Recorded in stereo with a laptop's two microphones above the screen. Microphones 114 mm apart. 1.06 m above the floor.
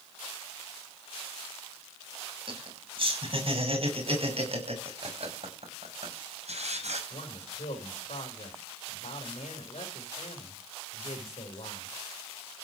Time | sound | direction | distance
2.5 | laughter | 50° right (ahead or behind) | 8 m
7.1 | a man speaking | 85° left | 4.5 m